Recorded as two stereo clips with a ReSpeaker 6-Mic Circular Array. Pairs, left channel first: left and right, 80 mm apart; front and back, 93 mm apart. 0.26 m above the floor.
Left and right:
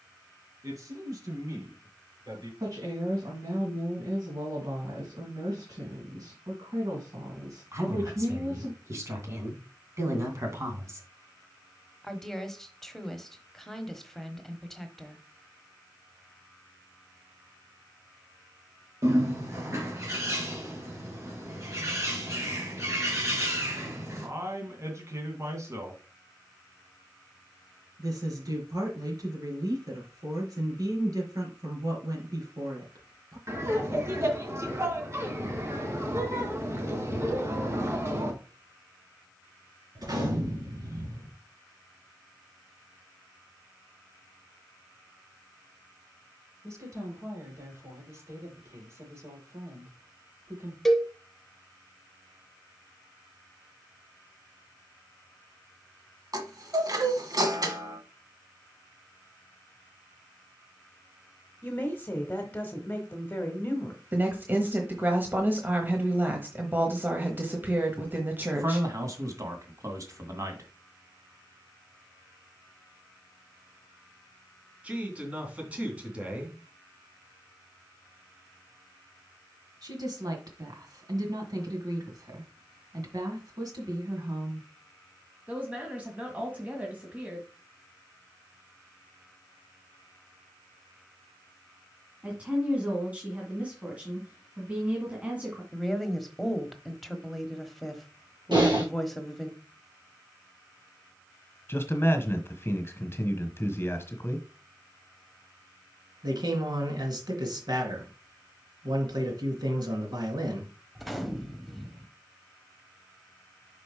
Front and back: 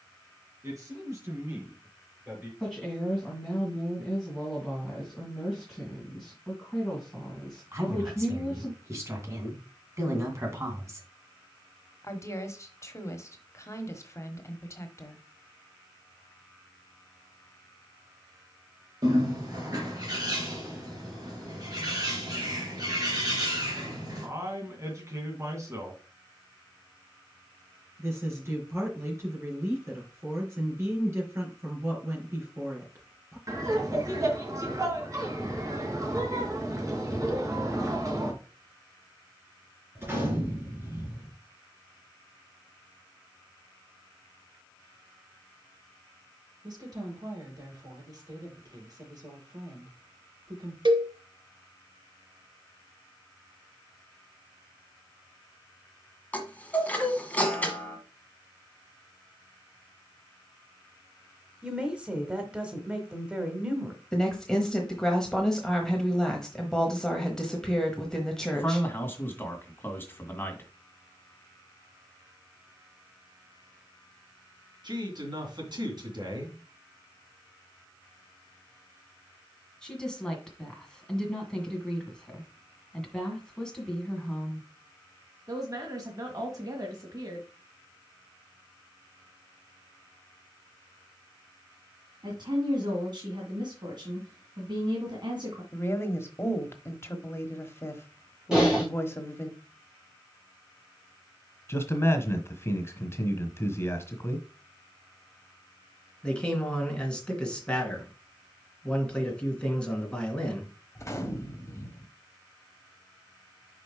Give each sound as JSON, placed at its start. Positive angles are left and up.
{"t": 0.6, "sound": "a man speaking", "azimuth_deg": -130, "distance_m": 3.5}
{"t": 2.6, "sound": "a woman speaking", "azimuth_deg": -85, "distance_m": 2.5}
{"t": 7.7, "sound": "a woman speaking", "azimuth_deg": -130, "distance_m": 2.5}
{"t": 12.0, "sound": "a woman speaking", "azimuth_deg": 10, "distance_m": 1.1}
{"t": 19.0, "sound": "a bird", "azimuth_deg": -135, "distance_m": 3.0}
{"t": 24.2, "sound": "a man speaking", "azimuth_deg": -130, "distance_m": 2.5}
{"t": 28.0, "sound": "a woman speaking", "azimuth_deg": -125, "distance_m": 3.5}
{"t": 33.5, "sound": "laughter", "azimuth_deg": -135, "distance_m": 2.5}
{"t": 40.0, "sound": "a gunshot", "azimuth_deg": -120, "distance_m": 3.0}
{"t": 46.6, "sound": "a woman speaking", "azimuth_deg": -135, "distance_m": 4.5}
{"t": 50.9, "sound": "a cowbell", "azimuth_deg": 180, "distance_m": 1.0}
{"t": 56.3, "sound": "a chime", "azimuth_deg": -70, "distance_m": 1.5}
{"t": 61.6, "sound": "a woman speaking", "azimuth_deg": 120, "distance_m": 1.1}
{"t": 64.1, "sound": "a woman speaking", "azimuth_deg": -75, "distance_m": 1.2}
{"t": 68.5, "sound": "a man speaking", "azimuth_deg": -60, "distance_m": 1.9}
{"t": 74.8, "sound": "a man speaking", "azimuth_deg": -160, "distance_m": 2.5}
{"t": 79.8, "sound": "a woman speaking", "azimuth_deg": -80, "distance_m": 1.7}
{"t": 85.5, "sound": "a woman speaking", "azimuth_deg": -155, "distance_m": 1.5}
{"t": 92.2, "sound": "a woman speaking", "azimuth_deg": -160, "distance_m": 2.0}
{"t": 95.7, "sound": "a woman speaking", "azimuth_deg": 5, "distance_m": 1.1}
{"t": 98.5, "sound": "typing on a keyboard", "azimuth_deg": -100, "distance_m": 4.0}
{"t": 101.7, "sound": "a man speaking", "azimuth_deg": 45, "distance_m": 1.3}
{"t": 106.2, "sound": "a man speaking", "azimuth_deg": -80, "distance_m": 2.5}
{"t": 111.0, "sound": "a gunshot", "azimuth_deg": 5, "distance_m": 0.9}